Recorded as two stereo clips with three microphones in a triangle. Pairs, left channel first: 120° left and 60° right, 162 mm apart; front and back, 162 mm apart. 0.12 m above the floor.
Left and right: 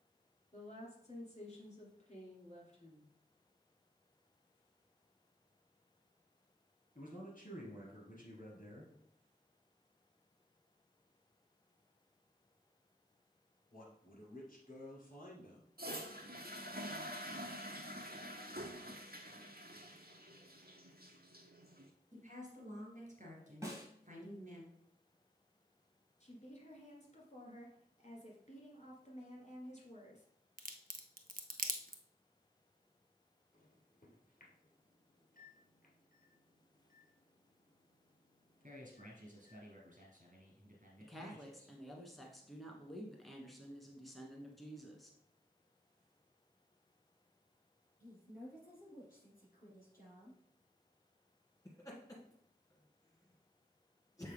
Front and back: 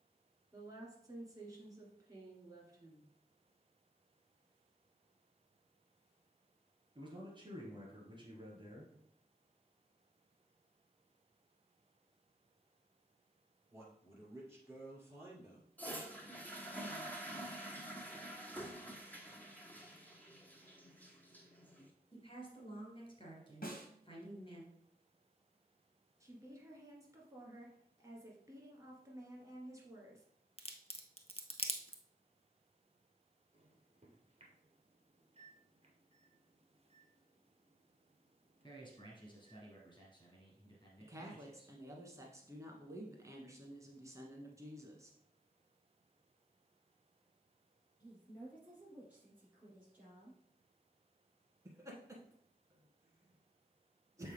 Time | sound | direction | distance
0.5 | a woman speaking | 120° left | 2 m
7.0 | a man speaking | 125° left | 2.5 m
13.7 | a man speaking | 105° left | 2.5 m
15.8 | a toilet flushing | 80° right | 1.0 m
22.1 | a woman speaking | 45° right | 2 m
23.6 | a snare drum | 10° left | 1.8 m
26.2 | a woman speaking | 115° left | 1.7 m
30.6 | a crack | 45° right | 0.8 m
33.5 | a microwave | 135° left | 1.7 m
38.6 | a man speaking | 55° right | 2.5 m
41.0 | a woman speaking | 150° right | 1.1 m
48.0 | a woman speaking | 100° left | 4 m
51.6 | laughter | 145° left | 1.2 m